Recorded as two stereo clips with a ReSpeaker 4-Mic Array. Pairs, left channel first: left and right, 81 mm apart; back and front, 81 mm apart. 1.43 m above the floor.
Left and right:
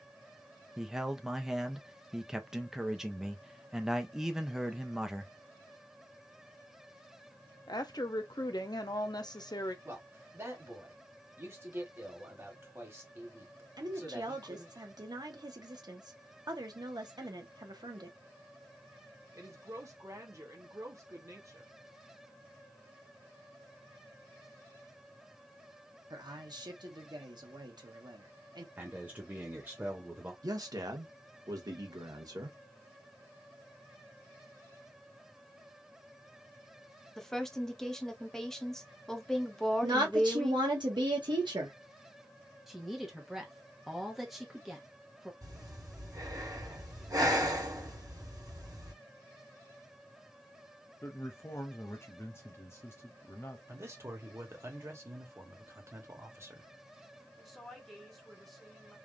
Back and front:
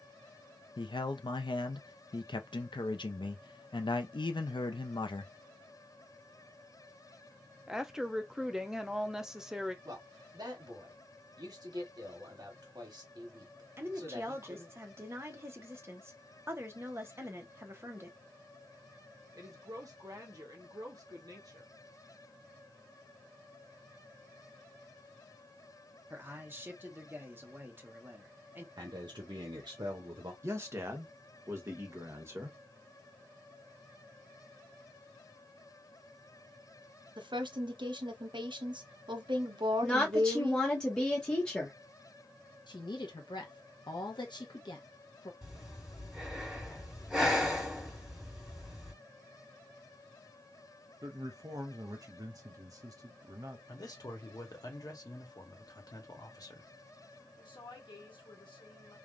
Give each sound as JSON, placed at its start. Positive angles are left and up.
{"t": 0.8, "sound": "a man speaking", "azimuth_deg": -175, "distance_m": 0.6}
{"t": 7.7, "sound": "a woman speaking", "azimuth_deg": 80, "distance_m": 0.6}
{"t": 9.8, "sound": "a man speaking", "azimuth_deg": -35, "distance_m": 1.4}
{"t": 13.8, "sound": "a woman speaking", "azimuth_deg": -60, "distance_m": 0.8}
{"t": 19.4, "sound": "a woman speaking", "azimuth_deg": -40, "distance_m": 1.0}
{"t": 26.1, "sound": "a man speaking", "azimuth_deg": -65, "distance_m": 0.9}
{"t": 28.8, "sound": "a man speaking", "azimuth_deg": -20, "distance_m": 0.7}
{"t": 30.4, "sound": "a man speaking", "azimuth_deg": -55, "distance_m": 1.1}
{"t": 37.2, "sound": "a woman speaking", "azimuth_deg": 5, "distance_m": 0.7}
{"t": 39.8, "sound": "a woman speaking", "azimuth_deg": -100, "distance_m": 1.0}
{"t": 42.7, "sound": "a woman speaking", "azimuth_deg": 180, "distance_m": 0.8}
{"t": 45.4, "sound": "breathing", "azimuth_deg": -85, "distance_m": 2.0}
{"t": 51.0, "sound": "a man speaking", "azimuth_deg": 35, "distance_m": 0.6}
{"t": 53.7, "sound": "a man speaking", "azimuth_deg": -145, "distance_m": 1.0}
{"t": 57.4, "sound": "a woman speaking", "azimuth_deg": 180, "distance_m": 1.5}